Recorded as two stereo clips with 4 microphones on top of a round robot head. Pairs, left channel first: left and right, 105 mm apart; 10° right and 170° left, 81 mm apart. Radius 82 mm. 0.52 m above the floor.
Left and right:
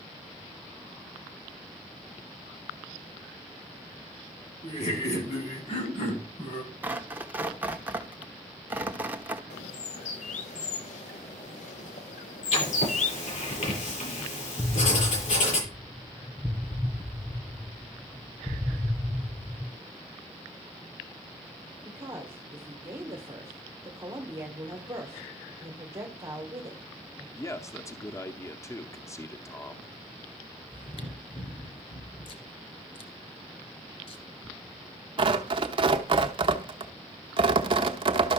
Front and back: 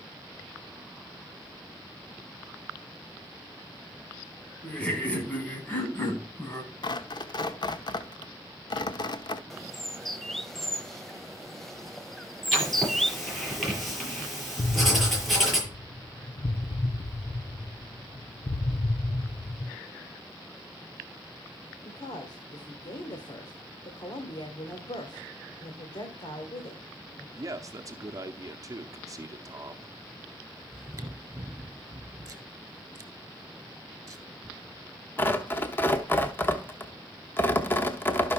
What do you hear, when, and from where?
4.6 s laughter: 65° left, 4.5 m; by 6.7 s 45° left, 4 m
6.8 s tearing paper: 20° right, 0.9 m
9.5 s a bird: 75° left, 1.0 m
12.5 s writing: 80° left, 7.5 m
14.6 s an explosion: 20° left, 0.5 m
21.9 s a woman speaking: 30° right, 1.6 m
27.4 s a man speaking: 145° left, 0.9 m
30.7 s chewing: 120° left, 2 m
35.2 s tearing paper: 70° right, 1.0 m